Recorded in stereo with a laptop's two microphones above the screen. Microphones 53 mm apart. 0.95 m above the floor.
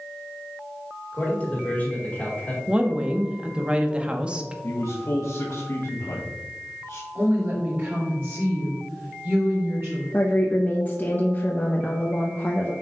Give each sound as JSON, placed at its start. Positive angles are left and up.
{"t": 1.1, "sound": "a man speaking", "side_deg": 30, "distance_m": 1.7}
{"t": 2.7, "sound": "a woman speaking", "side_deg": -20, "distance_m": 1.0}
{"t": 4.6, "sound": "a man speaking", "side_deg": 70, "distance_m": 1.4}
{"t": 7.2, "sound": "a woman speaking", "side_deg": -50, "distance_m": 3.0}
{"t": 10.1, "sound": "a woman speaking", "side_deg": 35, "distance_m": 0.8}